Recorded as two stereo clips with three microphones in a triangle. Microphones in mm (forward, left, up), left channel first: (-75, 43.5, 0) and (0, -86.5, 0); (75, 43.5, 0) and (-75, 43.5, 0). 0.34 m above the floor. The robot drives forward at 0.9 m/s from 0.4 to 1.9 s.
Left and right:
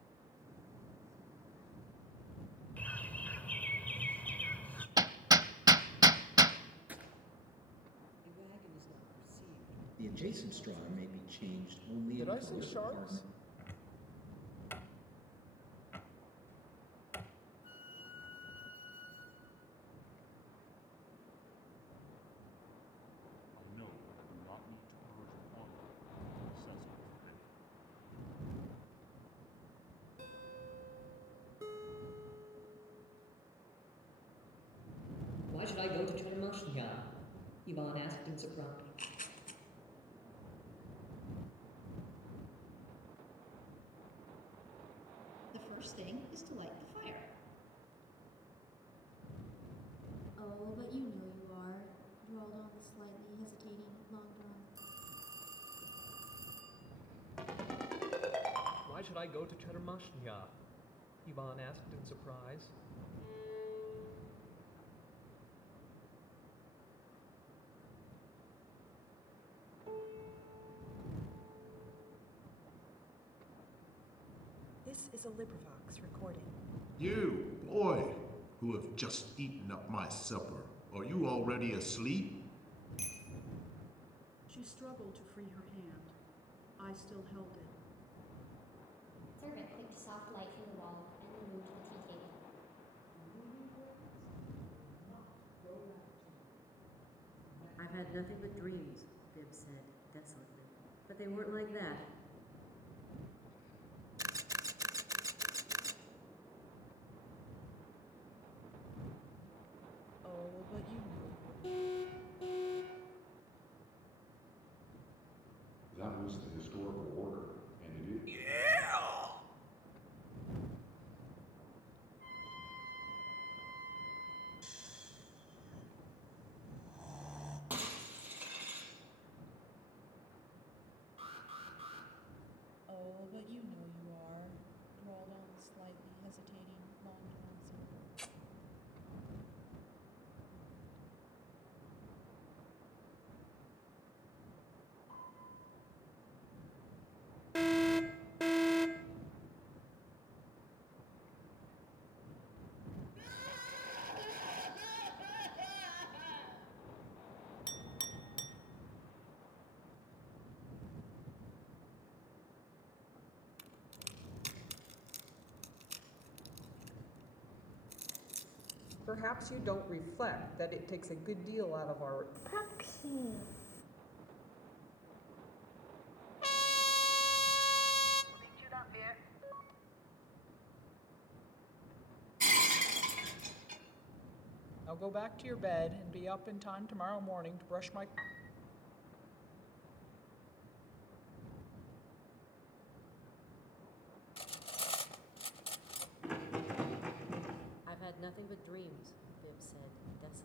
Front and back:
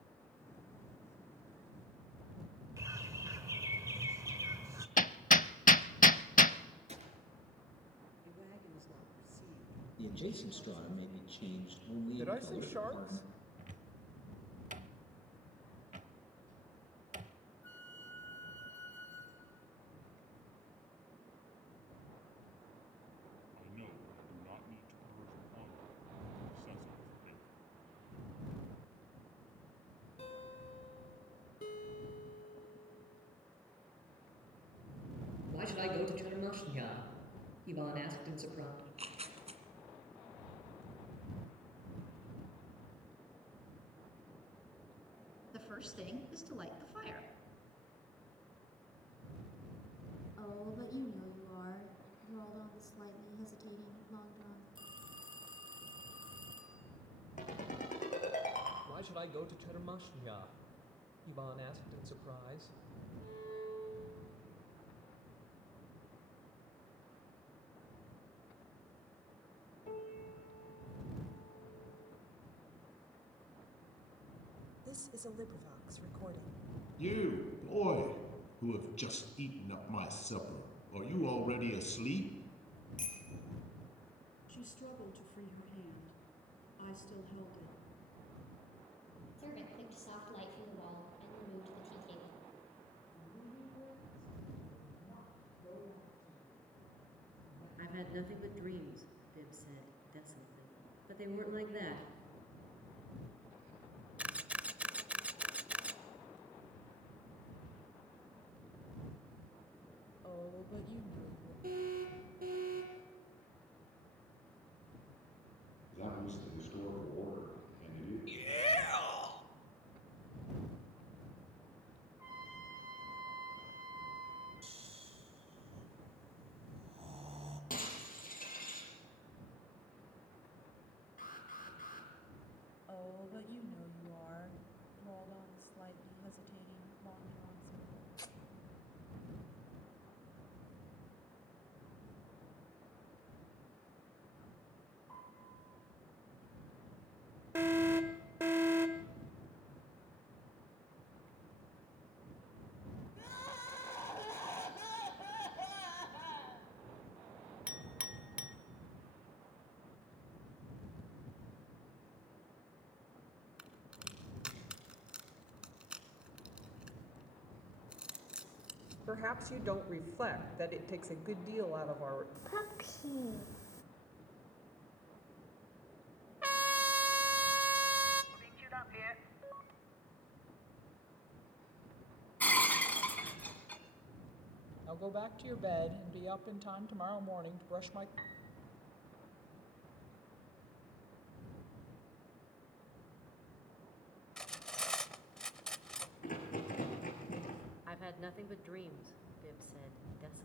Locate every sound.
2.8 s a bird: straight behind, 1.5 m
5.0 s hammering: straight ahead, 0.6 m
6.9 s a gunshot: 140° right, 4 m
8.2 s a man speaking: 110° right, 5.5 m
10.0 s a man speaking: 50° right, 5 m
12.2 s a man speaking: 120° left, 1.2 m
13.6 s a cupboard door: 165° right, 0.7 m
17.6 s a flute: 75° left, 1.0 m
23.6 s a man speaking: 170° left, 1.7 m
30.2 s a guitar: 40° right, 3 m
31.6 s a guitar: 5° left, 0.9 m
35.5 s a man speaking: 165° left, 6.5 m
38.8 s tearing paper: 135° left, 2.0 m
45.5 s a woman speaking: 95° right, 4.5 m
50.4 s a woman speaking: 65° left, 3.5 m
54.8 s a phone ringing: 125° right, 2.5 m
57.4 s a ringtone: 30° left, 7.5 m
58.9 s a man speaking: 170° right, 1.1 m
63.2 s a violin: 155° left, 7.5 m
69.9 s a piano: 15° right, 0.9 m
74.8 s a woman speaking: 135° right, 1.3 m
77.0 s a man speaking: 35° left, 3.5 m
83.0 s a bicycle bell: 25° left, 6 m
84.5 s a woman speaking: 25° left, 3.5 m
89.4 s a woman speaking: 45° left, 9 m
93.0 s a woman speaking: 70° left, 8 m
97.8 s a woman speaking: 170° right, 4 m
104.2 s a camera shutter: 110° right, 0.7 m
110.2 s a woman speaking: 30° left, 1.0 m
111.6 s an alarm: 170° left, 7.5 m
115.9 s a man speaking: 35° left, 8.5 m
118.3 s a shout: 5° left, 1.1 m
122.2 s a trumpet: 105° left, 8.5 m
124.6 s snoring: 145° right, 2.5 m
127.7 s breaking glass: 20° left, 6 m
131.2 s an alarm: 10° right, 6.5 m
132.9 s a woman speaking: 70° right, 1.7 m
138.2 s tearing paper: 35° left, 0.7 m
145.1 s a piano: 80° left, 7 m
147.6 s an alarm: 155° right, 1.2 m
153.2 s crying: 75° right, 1.7 m
157.7 s a clink: 105° left, 0.8 m
163.6 s a crack: 100° right, 1.4 m
169.1 s a woman speaking: 140° left, 1.3 m
172.3 s a child speaking: 55° left, 0.8 m
176.4 s a trumpet: 105° left, 1.0 m
178.3 s a man speaking: 110° right, 1.1 m
182.4 s breaking glass: 80° right, 1.6 m
184.9 s a woman speaking: 150° right, 1.1 m
188.2 s a piano: 150° right, 0.9 m
194.4 s cutlery clinking: 85° left, 0.7 m
196.2 s a rattle: 25° left, 4.5 m
197.9 s a woman speaking: 105° left, 1.3 m